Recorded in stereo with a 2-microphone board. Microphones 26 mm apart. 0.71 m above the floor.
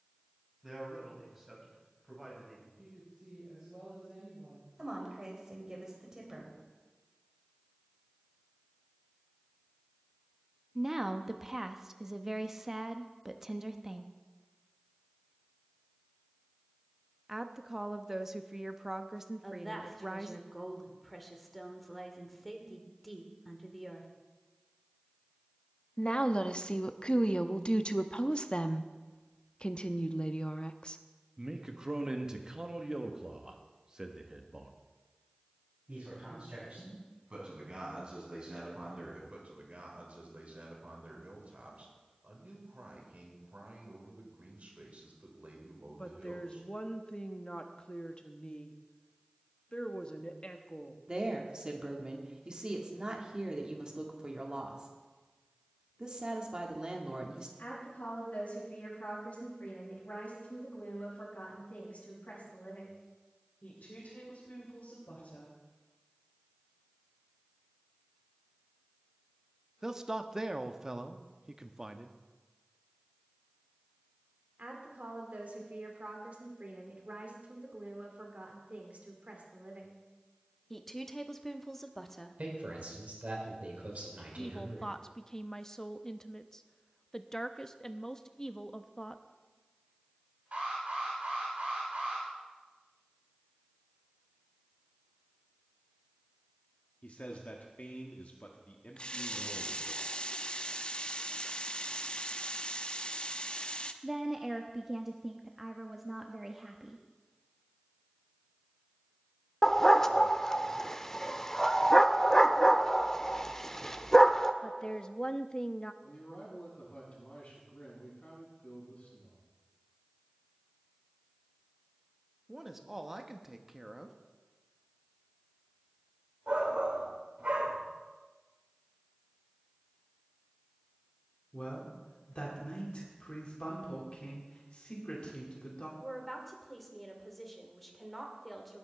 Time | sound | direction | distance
0.6 | a man speaking | 10° right (ahead or behind) | 5.5 m
2.8 | a woman speaking | 20° right (ahead or behind) | 3.5 m
4.8 | a woman speaking | 20° right (ahead or behind) | 3.5 m
10.8 | a woman speaking | 15° right (ahead or behind) | 0.8 m
17.3 | a woman speaking | 10° right (ahead or behind) | 0.6 m
19.4 | a woman speaking | centre (ahead or behind) | 1.8 m
26.0 | a woman speaking | 40° left (ahead or behind) | 0.7 m
31.4 | a man speaking | 25° right (ahead or behind) | 1.2 m
35.9 | a man speaking | 45° right (ahead or behind) | 4.5 m
37.3 | a man speaking | 35° right (ahead or behind) | 5 m
39.3 | a man speaking | 55° right (ahead or behind) | 3 m
46.0 | a woman speaking | 35° left (ahead or behind) | 1.0 m
51.1 | a woman speaking | 30° right (ahead or behind) | 1.9 m
57.6 | a woman speaking | 60° left (ahead or behind) | 5.5 m
63.6 | a woman speaking | 75° left (ahead or behind) | 3.5 m
69.8 | a man speaking | 20° right (ahead or behind) | 0.8 m
74.6 | a woman speaking | 60° right (ahead or behind) | 2.5 m
80.7 | a woman speaking | 10° left (ahead or behind) | 1.0 m
82.4 | a man speaking | 60° right (ahead or behind) | 3 m
84.4 | a woman speaking | 20° left (ahead or behind) | 0.6 m
90.5 | an alarm | 50° right (ahead or behind) | 7 m
97.0 | a man speaking | 55° left (ahead or behind) | 1.2 m
99.0 | a running tap | 40° left (ahead or behind) | 0.6 m
104.0 | a woman speaking | 5° right (ahead or behind) | 0.8 m
109.6 | a dog barking | 15° left (ahead or behind) | 0.5 m
114.6 | a woman speaking | 30° left (ahead or behind) | 0.6 m
116.0 | a man speaking | 50° left (ahead or behind) | 6.5 m
122.5 | a man speaking | 10° right (ahead or behind) | 0.9 m
126.5 | a shout | 50° right (ahead or behind) | 2.5 m
131.5 | a man speaking | 45° left (ahead or behind) | 2.5 m
136.0 | a woman speaking | 5° left (ahead or behind) | 2 m